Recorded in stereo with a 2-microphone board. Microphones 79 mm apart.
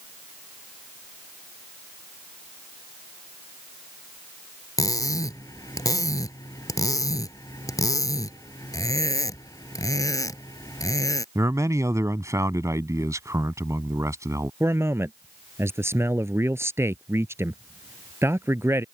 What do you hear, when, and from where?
4.8 s cutlery clinking: 50° left (ahead or behind)
11.3 s a man speaking: 40° right (ahead or behind)
14.6 s a man speaking: 35° right (ahead or behind)